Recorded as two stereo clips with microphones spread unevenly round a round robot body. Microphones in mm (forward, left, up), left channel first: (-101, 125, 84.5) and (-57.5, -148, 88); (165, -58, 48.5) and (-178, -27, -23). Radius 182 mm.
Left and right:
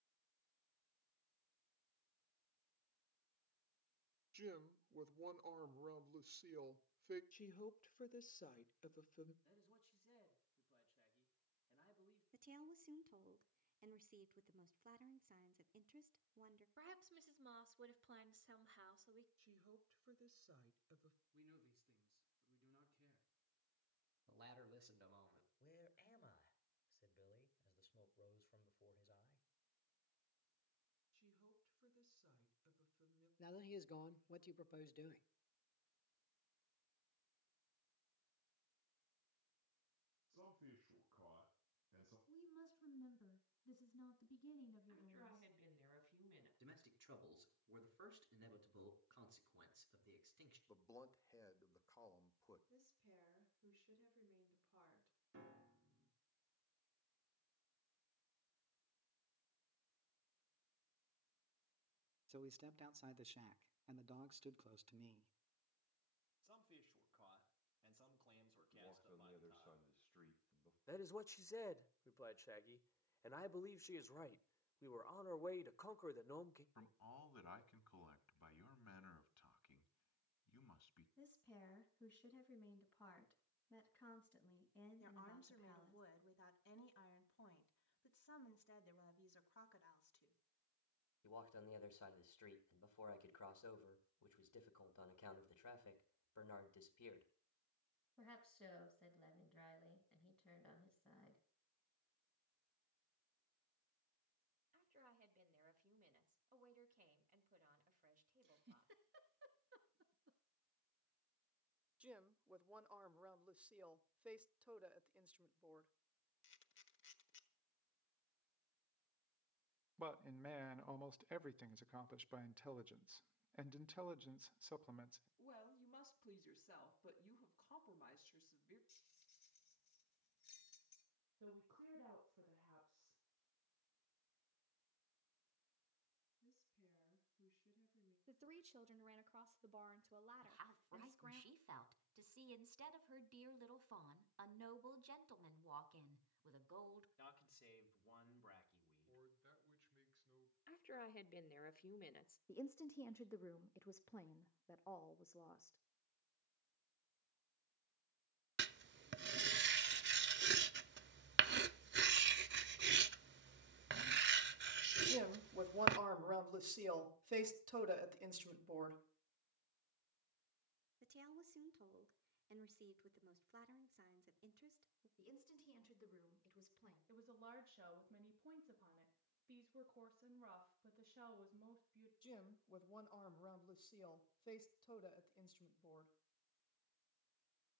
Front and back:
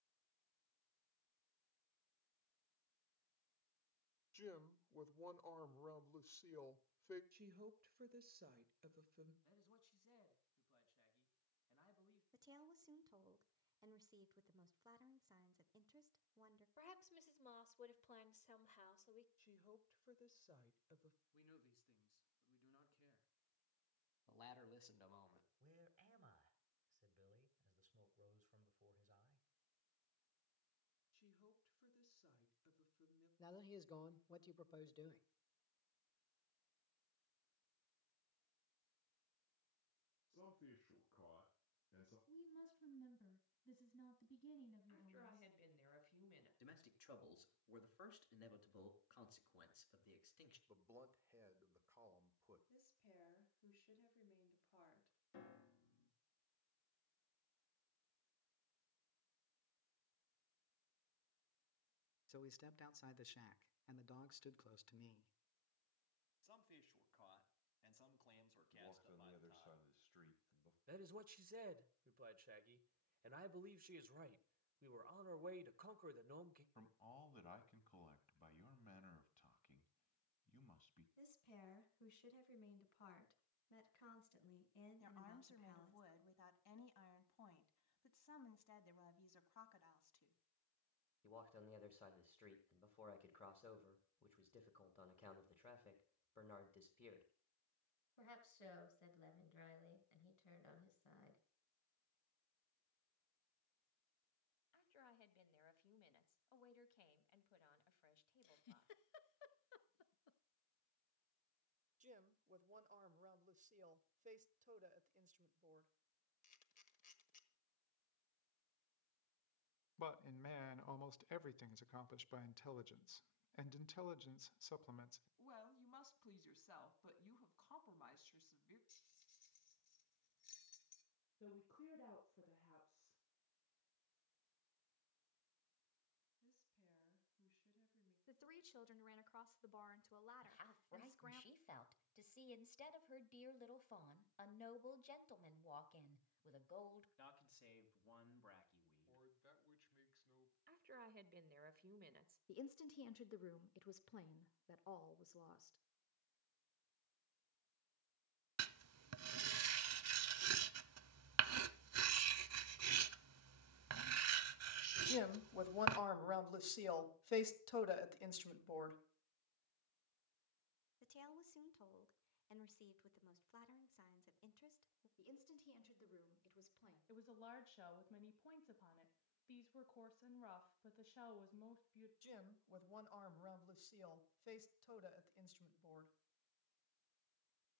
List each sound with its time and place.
4.3 s a woman speaking: 100° right, 0.9 m
7.3 s a woman speaking: 145° left, 1.1 m
9.4 s a man speaking: 30° left, 4 m
12.3 s a woman speaking: 125° right, 1.2 m
16.8 s a woman speaking: 80° right, 1.5 m
19.4 s a woman speaking: 80° right, 1.4 m
21.3 s a man speaking: 20° right, 3.5 m
24.3 s a man speaking: 25° right, 3 m
25.6 s a man speaking: 135° left, 1.8 m
31.1 s a woman speaking: 40° right, 4 m
33.4 s a man speaking: 85° left, 1.0 m
40.3 s a man speaking: 60° right, 6.5 m
42.3 s a woman speaking: 60° left, 3 m
44.9 s a woman speaking: 50° right, 6.5 m
46.6 s a man speaking: 25° right, 4.5 m
50.7 s a man speaking: 155° left, 1.5 m
52.7 s a woman speaking: 30° right, 7 m
55.3 s a piano: 25° right, 3.5 m
62.3 s a man speaking: 40° right, 0.9 m
66.4 s a man speaking: 10° right, 3.5 m
68.7 s a man speaking: 15° left, 1.8 m
70.9 s a man speaking: 170° left, 1.1 m
76.8 s a man speaking: 70° left, 2.5 m
81.2 s a woman speaking: 15° left, 4.5 m
85.0 s a woman speaking: 45° left, 2.5 m
91.2 s a man speaking: 75° left, 1.9 m
98.2 s a woman speaking: 10° left, 3.5 m
104.7 s a woman speaking: 20° right, 2.5 m
108.4 s a giggle: 20° right, 1.2 m
112.0 s a woman speaking: 165° right, 0.9 m
116.4 s a camera shutter: 70° left, 1.4 m
120.0 s a man speaking: straight ahead, 1.0 m
125.4 s a woman speaking: 35° left, 3 m
128.9 s keys jangling: 40° left, 4.5 m
131.4 s a woman speaking: 60° right, 5.5 m
136.4 s a woman speaking: 40° left, 7.5 m
138.3 s a woman speaking: 25° right, 1.2 m
140.4 s a woman speaking: 80° right, 1.6 m
147.2 s a man speaking: 45° left, 3 m
149.1 s a man speaking: 30° right, 3.5 m
150.7 s a woman speaking: 145° left, 1.0 m
152.5 s a woman speaking: 30° left, 0.9 m
158.6 s writing: 140° right, 0.6 m
165.1 s a woman speaking: 20° right, 2.5 m
171.0 s a woman speaking: 40° right, 1.5 m
175.2 s a woman speaking: 35° left, 4.5 m
177.1 s a woman speaking: 20° right, 2 m
182.2 s a woman speaking: 25° left, 1.8 m